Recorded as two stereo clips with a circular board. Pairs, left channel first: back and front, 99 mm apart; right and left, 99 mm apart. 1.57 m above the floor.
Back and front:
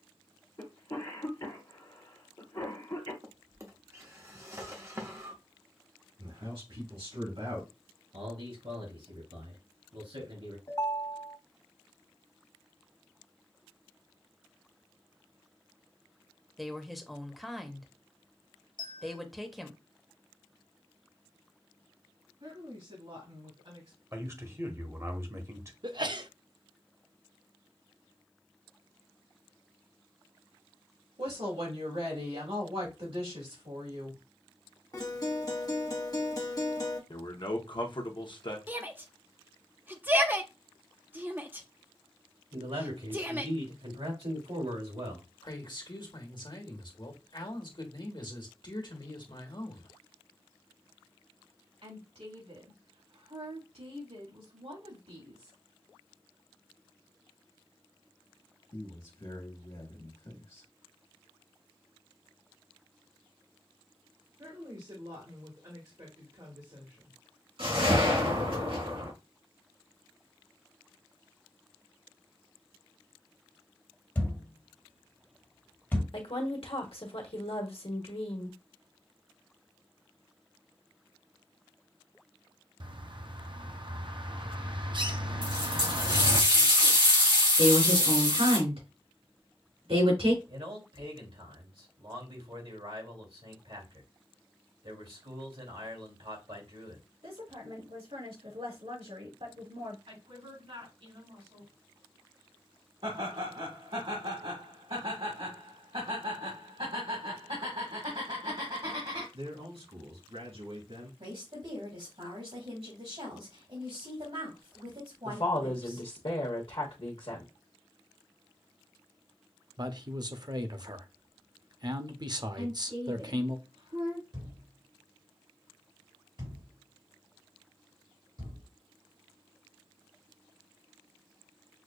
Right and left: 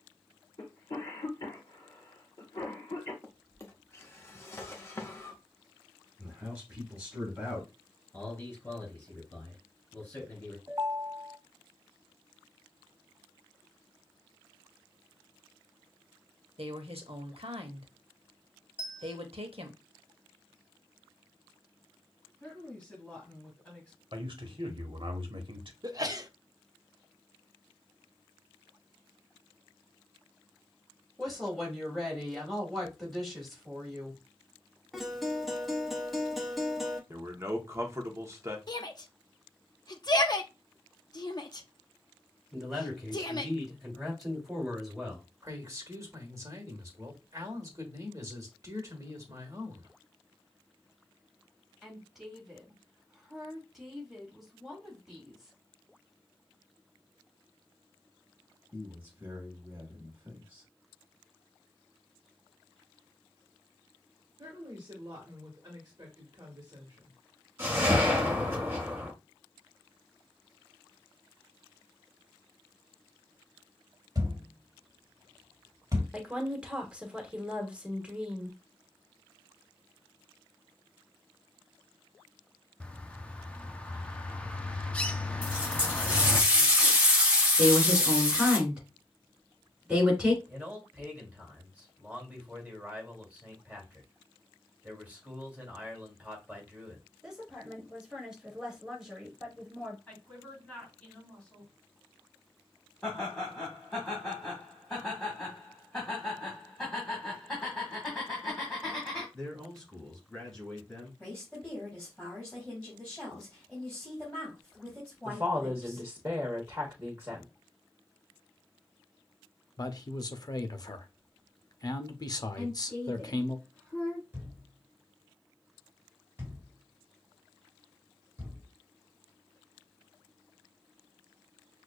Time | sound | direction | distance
0.6 | a cough | 130° right | 0.9 m
3.2 | a drawer | 40° right | 0.8 m
6.2 | a man speaking | 15° left | 3 m
8.1 | a man speaking | 20° right | 2.5 m
10.7 | a ringtone | 135° left | 1.9 m
16.6 | a woman speaking | 90° left | 0.8 m
18.8 | a bell | 160° left | 1.3 m
22.4 | a woman speaking | 15° right | 2.5 m
24.1 | a man speaking | 60° left | 1.1 m
25.8 | a sneeze | 40° left | 0.5 m
31.2 | a woman speaking | straight ahead | 2.5 m
34.9 | a guitar | straight behind | 1.0 m
37.1 | a man speaking | 150° left | 0.9 m
38.7 | a shout | 65° right | 0.7 m
42.5 | a man speaking | 5° left | 3 m
45.4 | a man speaking | 145° left | 1.4 m
51.8 | a woman speaking | 5° left | 2.5 m
58.7 | a man speaking | 155° left | 1.5 m
64.4 | a woman speaking | 40° left | 1.5 m
67.6 | a whoosh | 20° left | 3 m
74.2 | a thud | 115° left | 1.8 m
76.1 | a woman speaking | 170° left | 1.3 m
82.8 | a bird | 15° right | 0.6 m
85.4 | a running tap | 15° left | 3 m
87.6 | a woman speaking | 10° left | 3 m
90.5 | a man speaking | 15° left | 2.5 m
97.2 | a woman speaking | 5° left | 2 m
100.1 | a woman speaking | 10° right | 3.5 m
103.0 | laughter | 5° right | 1.8 m
109.3 | a man speaking | 5° right | 3 m
111.2 | a woman speaking | 10° right | 2.5 m
115.2 | a woman speaking | 150° left | 1.0 m
119.8 | a man speaking | 45° right | 0.6 m
122.6 | a woman speaking | 15° right | 4 m
124.3 | a thud | 25° left | 2.5 m